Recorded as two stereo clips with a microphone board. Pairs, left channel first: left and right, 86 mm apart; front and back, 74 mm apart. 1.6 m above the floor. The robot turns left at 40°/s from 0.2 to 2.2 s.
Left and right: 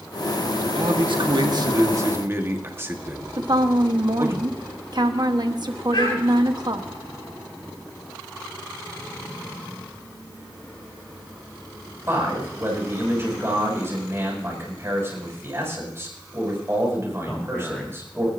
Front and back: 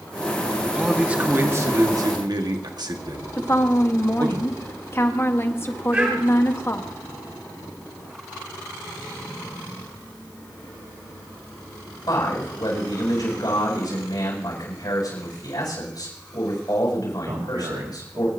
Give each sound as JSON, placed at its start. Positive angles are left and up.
{"t": 0.8, "sound": "a man speaking", "azimuth_deg": -95, "distance_m": 1.4}
{"t": 3.4, "sound": "a woman speaking", "azimuth_deg": -55, "distance_m": 1.1}
{"t": 5.9, "sound": "a child speaking", "azimuth_deg": 115, "distance_m": 4.0}
{"t": 12.1, "sound": "a man speaking", "azimuth_deg": -30, "distance_m": 7.5}
{"t": 17.3, "sound": "a man speaking", "azimuth_deg": 170, "distance_m": 1.9}